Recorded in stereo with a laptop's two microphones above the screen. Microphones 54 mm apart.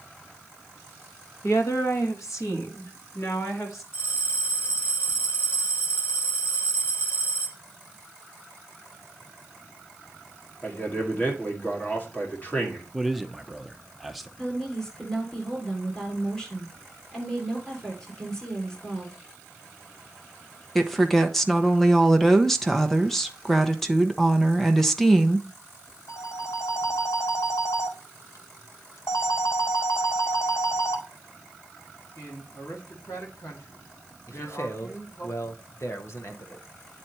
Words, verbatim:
The other I have seen. Now I have seen. I had evidently got off by the train. What is it, my brother? Asked him. Palamedes could not behold them without emotion, and made no effort to conceal his love. It forgets not only all it owes to others, gratitude, honor, and esteem, in aristocratic countries, if you failed, well, there was an end of it.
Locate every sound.
1.4 s a woman speaking: 65° left (ahead or behind), 1.4 m
3.9 s a bell: 45° left (ahead or behind), 1.0 m
10.6 s a man speaking: 30° left (ahead or behind), 1.9 m
12.9 s a man speaking: centre (ahead or behind), 0.8 m
14.4 s a woman speaking: 10° left (ahead or behind), 2.5 m
20.8 s a woman speaking: 5° left (ahead or behind), 0.7 m
26.1 s a phone ringing: 80° left, 1.5 m
32.2 s a man speaking: 70° left (ahead or behind), 1.9 m
34.3 s a man speaking: 55° left (ahead or behind), 1.1 m